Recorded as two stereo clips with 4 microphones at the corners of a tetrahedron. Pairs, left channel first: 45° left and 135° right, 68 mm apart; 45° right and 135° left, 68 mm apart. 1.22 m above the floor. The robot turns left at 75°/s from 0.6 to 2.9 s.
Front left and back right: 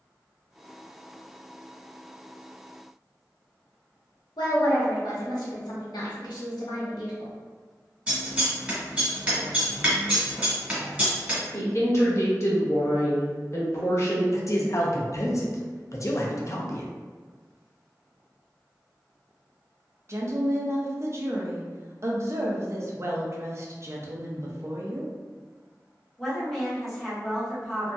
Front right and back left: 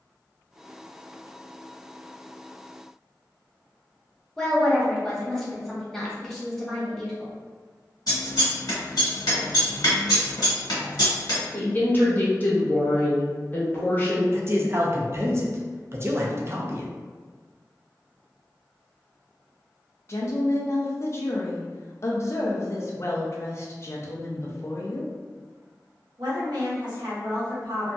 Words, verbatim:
Well, whatever it was, it must have been something nice because she was divinely beautiful. He interdicted wine and portioned. That is how I compose it, but you'll have to copy it. Gentlemen of the jury, observe this well-dressed gentleman before you. Whether man has had wealth or poverty,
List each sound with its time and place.
4.4 s a woman speaking: 40° left, 1.0 m
8.1 s scissors: 65° right, 1.4 m
11.5 s a woman speaking: 10° left, 0.9 m
14.3 s a man speaking: 85° left, 0.5 m
20.1 s a woman speaking: 90° right, 0.6 m
26.2 s a woman speaking: 130° left, 1.2 m